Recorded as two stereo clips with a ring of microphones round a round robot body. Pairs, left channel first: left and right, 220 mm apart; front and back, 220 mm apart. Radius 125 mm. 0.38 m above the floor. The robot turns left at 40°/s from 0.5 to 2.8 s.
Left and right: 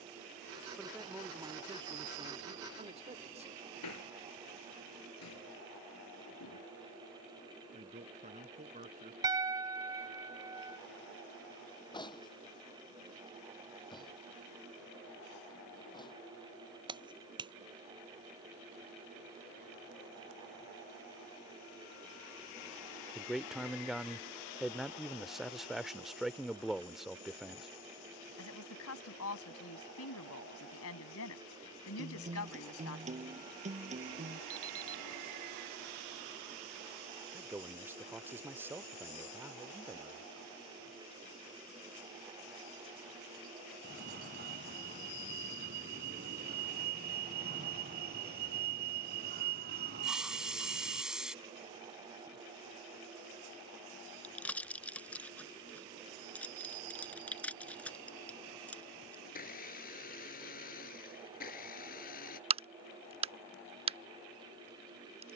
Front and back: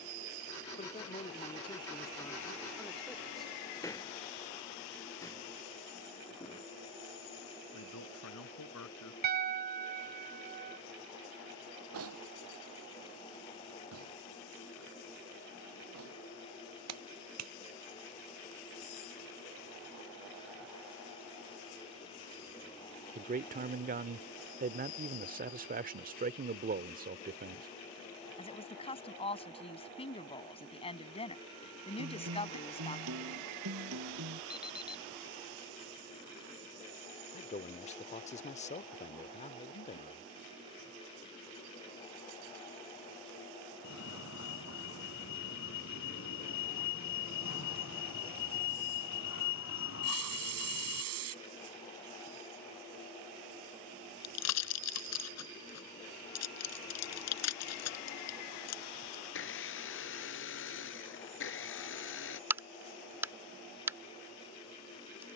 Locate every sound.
0.8 s a man speaking: 5° right; by 3.6 s 85° right
3.8 s a man speaking: 75° left
7.7 s a man speaking: 25° right
9.2 s a piano: 155° right
11.9 s cutlery clinking: 160° left
16.9 s a clap: 160° right
23.1 s a man speaking: 175° right
28.4 s a woman speaking: 65° left
32.0 s a guitar: 150° right
34.5 s an alarm clock: 75° right
37.3 s a man speaking: 20° right
43.8 s a fire alarm: 40° right
50.0 s a hiss: 175° right
54.2 s a pop: 5° left
59.2 s a blender: 30° left
62.5 s a crack: 110° right